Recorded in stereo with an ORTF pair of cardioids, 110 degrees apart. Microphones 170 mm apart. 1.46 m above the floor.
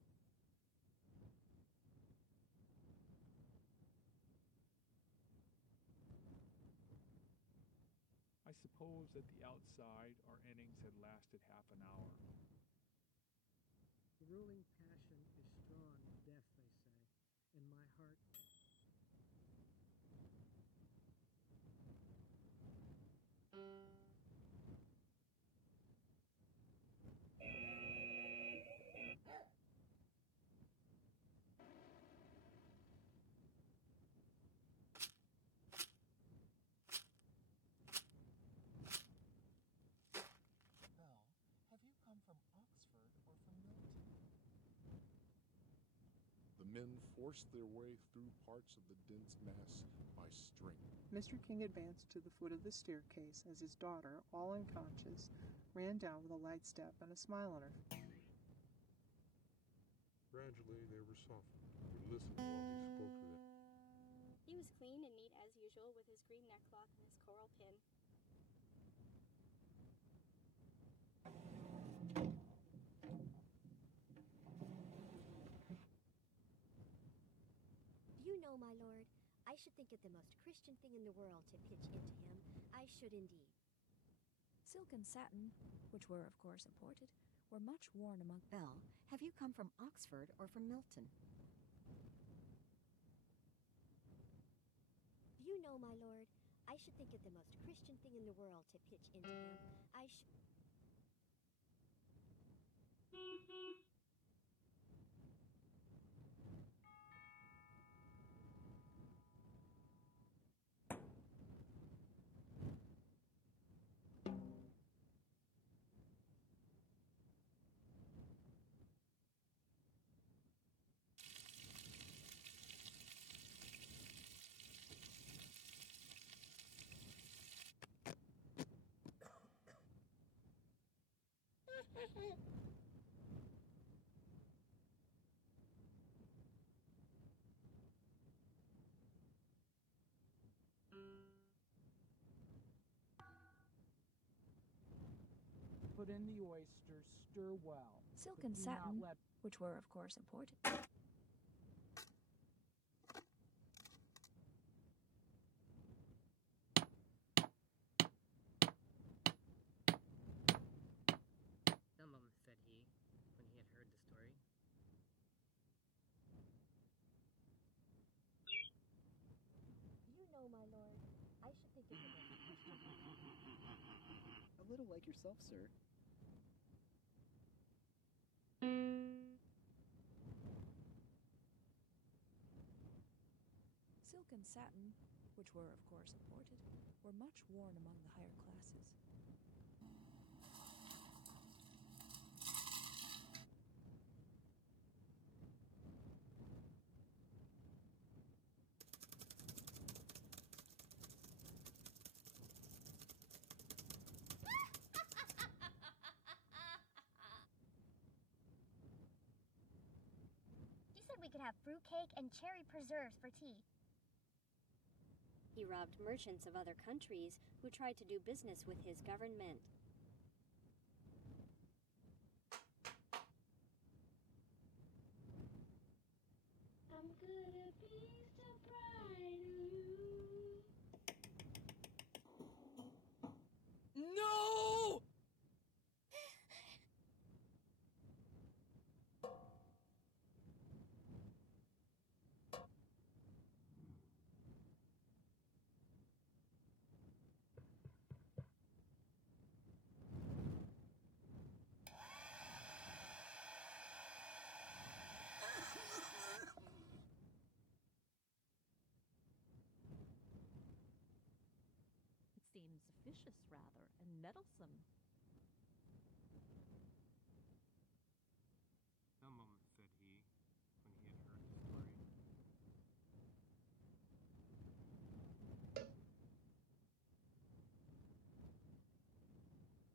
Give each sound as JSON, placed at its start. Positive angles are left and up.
{"t": 8.4, "sound": "a man speaking", "azimuth_deg": 50}
{"t": 14.2, "sound": "a man speaking", "azimuth_deg": 65}
{"t": 18.3, "sound": "a microwave", "azimuth_deg": 50}
{"t": 23.5, "sound": "a piano", "azimuth_deg": -25}
{"t": 27.4, "sound": "an alarm", "azimuth_deg": -35}
{"t": 29.2, "sound": "a dog barking", "azimuth_deg": -30}
{"t": 31.6, "sound": "an explosion", "azimuth_deg": 65}
{"t": 35.0, "sound": "a rattle", "azimuth_deg": -15}
{"t": 41.0, "sound": "a woman speaking", "azimuth_deg": -30}
{"t": 46.6, "sound": "a man speaking", "azimuth_deg": -35}
{"t": 51.1, "sound": "a woman speaking", "azimuth_deg": -20}
{"t": 57.9, "sound": "a clunk", "azimuth_deg": 65}
{"t": 60.3, "sound": "a man speaking", "azimuth_deg": 65}
{"t": 62.4, "sound": "a guitar", "azimuth_deg": -55}
{"t": 64.5, "sound": "a woman speaking", "azimuth_deg": 30}
{"t": 71.2, "sound": "a sliding door", "azimuth_deg": -40}
{"t": 78.2, "sound": "a woman speaking", "azimuth_deg": -55}
{"t": 84.7, "sound": "a woman speaking", "azimuth_deg": 70}
{"t": 88.5, "sound": "a woman speaking", "azimuth_deg": -55}
{"t": 95.4, "sound": "a woman speaking", "azimuth_deg": 40}
{"t": 99.2, "sound": "a piano", "azimuth_deg": 65}
{"t": 103.1, "sound": "a car horn", "azimuth_deg": 10}
{"t": 106.8, "sound": "a doorbell", "azimuth_deg": 60}
{"t": 110.9, "sound": "a thud", "azimuth_deg": 10}
{"t": 114.3, "sound": "a snare drum", "azimuth_deg": 40}
{"t": 121.2, "sound": "frying", "azimuth_deg": -45}
{"t": 127.8, "sound": "tape being pulled", "azimuth_deg": 60}
{"t": 129.2, "sound": "a cough", "azimuth_deg": -5}
{"t": 131.7, "sound": "laughter", "azimuth_deg": 55}
{"t": 140.9, "sound": "a piano", "azimuth_deg": -10}
{"t": 143.2, "sound": "a thud", "azimuth_deg": -5}
{"t": 146.0, "sound": "a woman speaking", "azimuth_deg": -15}
{"t": 148.2, "sound": "a woman speaking", "azimuth_deg": -5}
{"t": 150.6, "sound": "a door slam", "azimuth_deg": 15}
{"t": 152.0, "sound": "a crack", "azimuth_deg": 20}
{"t": 156.8, "sound": "hammering", "azimuth_deg": -65}
{"t": 162.0, "sound": "a man speaking", "azimuth_deg": 0}
{"t": 168.5, "sound": "a bird", "azimuth_deg": 10}
{"t": 170.1, "sound": "a woman speaking", "azimuth_deg": -30}
{"t": 171.9, "sound": "laughter", "azimuth_deg": -30}
{"t": 174.6, "sound": "a man speaking", "azimuth_deg": 50}
{"t": 178.6, "sound": "a piano", "azimuth_deg": -50}
{"t": 184.0, "sound": "a woman speaking", "azimuth_deg": -55}
{"t": 189.8, "sound": "chewing", "azimuth_deg": -30}
{"t": 198.8, "sound": "typing on a keyboard", "azimuth_deg": -40}
{"t": 204.4, "sound": "a giggle", "azimuth_deg": -45}
{"t": 210.9, "sound": "a woman speaking", "azimuth_deg": 5}
{"t": 215.6, "sound": "a woman speaking", "azimuth_deg": -40}
{"t": 222.5, "sound": "a clap", "azimuth_deg": -70}
{"t": 226.9, "sound": "singing", "azimuth_deg": 40}
{"t": 230.9, "sound": "a crack", "azimuth_deg": 60}
{"t": 232.2, "sound": "a drawer", "azimuth_deg": 20}
{"t": 233.9, "sound": "a shout", "azimuth_deg": 30}
{"t": 236.1, "sound": "a gasp", "azimuth_deg": -45}
{"t": 239.2, "sound": "a cupboard door", "azimuth_deg": 35}
{"t": 243.6, "sound": "a whoosh", "azimuth_deg": 5}
{"t": 247.6, "sound": "knocking", "azimuth_deg": 10}
{"t": 251.9, "sound": "a hair dryer", "azimuth_deg": -5}
{"t": 255.4, "sound": "a cough", "azimuth_deg": -20}
{"t": 262.4, "sound": "a woman speaking", "azimuth_deg": 5}
{"t": 269.2, "sound": "a man speaking", "azimuth_deg": -10}
{"t": 275.8, "sound": "a cowbell", "azimuth_deg": -65}